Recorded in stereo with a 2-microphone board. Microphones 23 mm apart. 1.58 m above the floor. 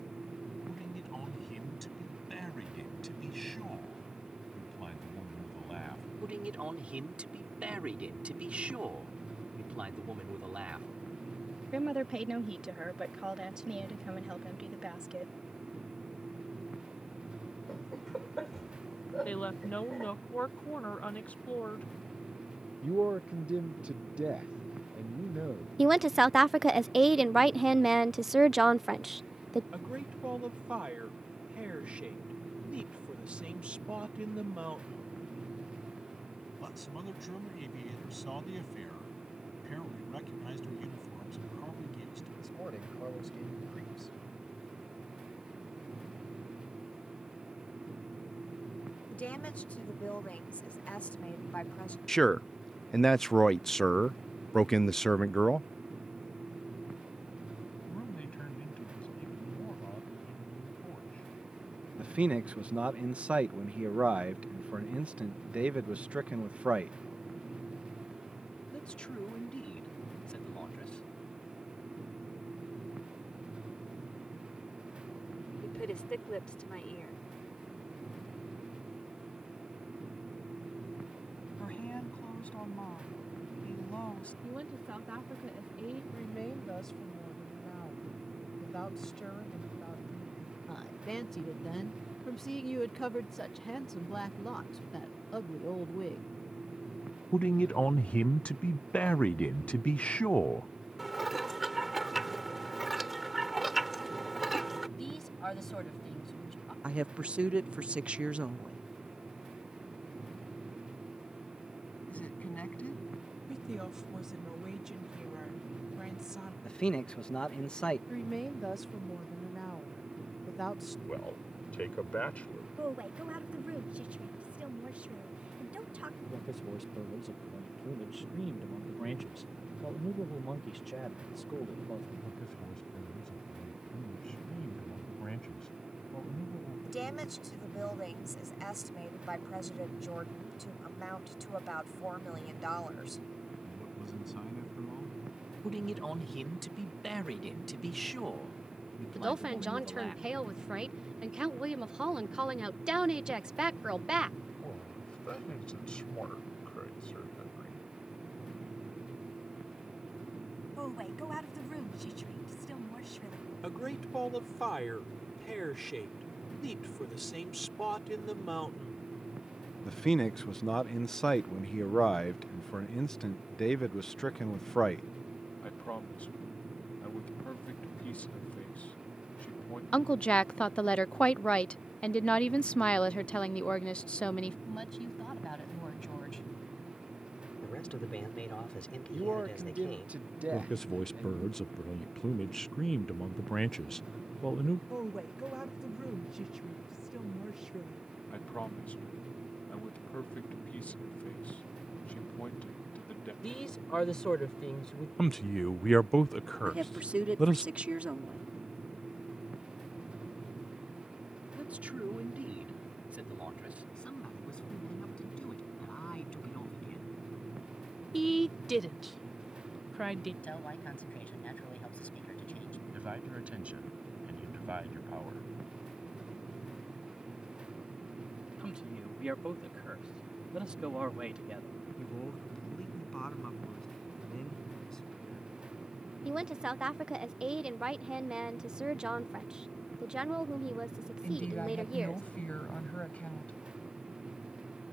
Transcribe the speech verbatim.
putting it on him to bury him, to be sure, replied the woman with a laugh. Putting it on him to be buried in, to be sure, replied the woman with a laugh. Grandmother paid no heed to her, but called Antonia to come and help empty the basket. They left no nook or corner unexplored. You are condemned to death, and you know. He went to South Africa as aide and right-hand man to Sir John French. The A great ball of fire, pear-shaped, leaped for the same spot in the mountain. But some other German aviators saw the affair, apparently recognized our uniforms, and promptly gave us to. This morning, Carlos gave me the creeps. Damage to the buildings is estimated by press. Sure, and that's right, sir, broke in the servant girl. The room they turned into was even more odd than the porch. The Phoenix was not in sight when he arrived, and for an instant David was stricken with fright. That's true indeed, said the laundress. He put his thick lips to my ear. On mine. He lost. He went to South Africa as aide, remained thus for more than an hour, without stirring and without moving. I fancied it then, from seeing you had covered such handsome black locks with that ugly old wig. Putting it on him to be buried in, to be sure. These are the sort of things which I have pursued it for six years only. Was a Norwegian hero, grandson. The Phoenix was not in sight. He remained thus for more than an hour, without... St- well, take a bachelor. Go away, go out of the room, Shishri, still more shrill. And don't talk... Ruckus horse birds of brilliant plumage screamed among the branches, while innumerable monkeys chattered and scolded above them. Ruckus horse birds of brilliant plumage screamed among the branches, while innumerable... Damage to the buildings is estimated by President Jordan to amount to about four million dollars. Was inside after all? Putting it on him to be buried in, to be sure. The Dauphin John turned pale with fright, and Count William of Holland calling out, "Down, Ajax! Back, girl, back!" Well, that makes it smart, cried Sir Henry. Go away, go out of the room, she shrieked, still more shrilly. A great ball of fire, pear-shaped, leaped for the same spot in the mountain. The Phoenix was not in sight when he arrived, and for an instant David was stricken with fright. I promise, and with perfect peace in her face, she pointed... Uncle Jack thought the letter quite right, and did not even smile at her telling the organist so many... Much you thought about it, Lord George. The rest of the band made off as empty-handed as they came. To death. Raucous voiced birds of brilliant plumage screamed among the branches, while a new... Go away, go out of the room, she shrieked, still more shrilly. I promise, and with perfect peace in her face, she pointed to the death. These are the sort of things we come to you. We are both accursed. I have pursued it Let for us... six years only. That's true indeed, said the laundress. Somebody was fool enough to do it, and I took it off again. He didn't, cried Dick. So light concentration naturally helps the speaker to change. Divide your attention, and you divide your power. Come to you. We are both accursed. Let us go our way together. He rolled completely bottom upwards, and then he disappeared. He went to South Africa as aide and right-hand man to Sir John French, the general whom he was to succeed Indeed, in later I have years. No fear on her account.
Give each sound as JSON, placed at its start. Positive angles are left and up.
{"t": 0.7, "sound": "a man speaking", "side_deg": 10}
{"t": 6.2, "sound": "a man speaking", "side_deg": -65}
{"t": 11.7, "sound": "a woman speaking", "side_deg": -35}
{"t": 17.7, "sound": "laughter", "side_deg": 5}
{"t": 19.2, "sound": "a woman speaking", "side_deg": 75}
{"t": 22.8, "sound": "a man speaking", "side_deg": -55}
{"t": 25.8, "sound": "a woman speaking", "side_deg": -15}
{"t": 29.7, "sound": "a man speaking", "side_deg": -60}
{"t": 36.6, "sound": "a man speaking", "side_deg": -5}
{"t": 42.4, "sound": "a man speaking", "side_deg": 5}
{"t": 49.1, "sound": "a woman speaking", "side_deg": 85}
{"t": 52.1, "sound": "a man speaking", "side_deg": 20}
{"t": 57.9, "sound": "a man speaking", "side_deg": 60}
{"t": 62.0, "sound": "a man speaking", "side_deg": -65}
{"t": 68.7, "sound": "a man speaking", "side_deg": 50}
{"t": 75.6, "sound": "a woman speaking", "side_deg": 45}
{"t": 81.6, "sound": "a woman speaking", "side_deg": 65}
{"t": 84.4, "sound": "a woman speaking", "side_deg": -60}
{"t": 86.1, "sound": "a woman speaking", "side_deg": 15}
{"t": 90.7, "sound": "a woman speaking", "side_deg": 15}
{"t": 97.3, "sound": "a man speaking", "side_deg": 70}
{"t": 101.0, "sound": "dishes clattering", "side_deg": -10}
{"t": 105.0, "sound": "a man speaking", "side_deg": 15}
{"t": 106.8, "sound": "a woman speaking", "side_deg": -55}
{"t": 112.1, "sound": "a woman speaking", "side_deg": 85}
{"t": 113.5, "sound": "a woman speaking", "side_deg": -20}
{"t": 116.6, "sound": "a man speaking", "side_deg": 45}
{"t": 118.1, "sound": "a woman speaking", "side_deg": -5}
{"t": 121.1, "sound": "a man speaking", "side_deg": 70}
{"t": 122.8, "sound": "a woman speaking", "side_deg": -70}
{"t": 126.3, "sound": "a man speaking", "side_deg": -5}
{"t": 132.2, "sound": "a man speaking", "side_deg": 25}
{"t": 136.8, "sound": "a woman speaking", "side_deg": -10}
{"t": 143.6, "sound": "a man speaking", "side_deg": -10}
{"t": 145.6, "sound": "a man speaking", "side_deg": 0}
{"t": 149.2, "sound": "a woman speaking", "side_deg": -35}
{"t": 154.6, "sound": "a man speaking", "side_deg": 40}
{"t": 160.8, "sound": "a woman speaking", "side_deg": 5}
{"t": 163.6, "sound": "a man speaking", "side_deg": 0}
{"t": 169.8, "sound": "a man speaking", "side_deg": 25}
{"t": 175.6, "sound": "a man speaking", "side_deg": 85}
{"t": 179.9, "sound": "a woman speaking", "side_deg": 50}
{"t": 184.7, "sound": "a woman speaking", "side_deg": 20}
{"t": 187.6, "sound": "a man speaking", "side_deg": 55}
{"t": 189.1, "sound": "a man speaking", "side_deg": -75}
{"t": 190.5, "sound": "a man speaking", "side_deg": 20}
{"t": 194.9, "sound": "a woman speaking", "side_deg": -30}
{"t": 198.3, "sound": "a man speaking", "side_deg": 80}
{"t": 203.4, "sound": "a man speaking", "side_deg": 30}
{"t": 205.2, "sound": "a man speaking", "side_deg": 15}
{"t": 206.7, "sound": "a woman speaking", "side_deg": -65}
{"t": 211.6, "sound": "a man speaking", "side_deg": -80}
{"t": 213.9, "sound": "a man speaking", "side_deg": 45}
{"t": 218.1, "sound": "a woman speaking", "side_deg": -10}
{"t": 220.4, "sound": "a man speaking", "side_deg": 70}
{"t": 222.9, "sound": "a man speaking", "side_deg": -65}
{"t": 228.6, "sound": "a man speaking", "side_deg": -45}
{"t": 232.0, "sound": "a man speaking", "side_deg": 25}
{"t": 236.2, "sound": "a woman speaking", "side_deg": -40}
{"t": 241.2, "sound": "a woman speaking", "side_deg": 70}